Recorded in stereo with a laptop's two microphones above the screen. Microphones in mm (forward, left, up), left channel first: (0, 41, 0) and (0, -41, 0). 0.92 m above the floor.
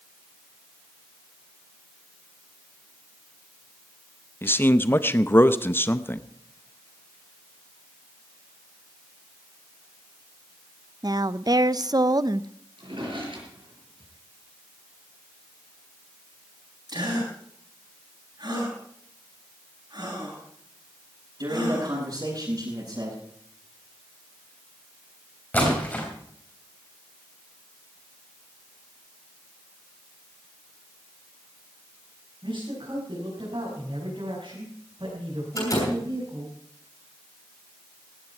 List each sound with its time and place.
4.4 s a man speaking: 25° left (ahead or behind), 0.7 m
11.0 s a woman speaking: 50° right (ahead or behind), 0.6 m
12.8 s a drawer: 80° right, 5.5 m
16.9 s a gasp: 55° right (ahead or behind), 9 m
21.4 s a man speaking: 50° right (ahead or behind), 9.5 m
25.5 s a splash: 20° left (ahead or behind), 4 m
32.4 s a man speaking: 75° right (ahead or behind), 6.5 m
35.6 s a door slam: 45° left (ahead or behind), 6.5 m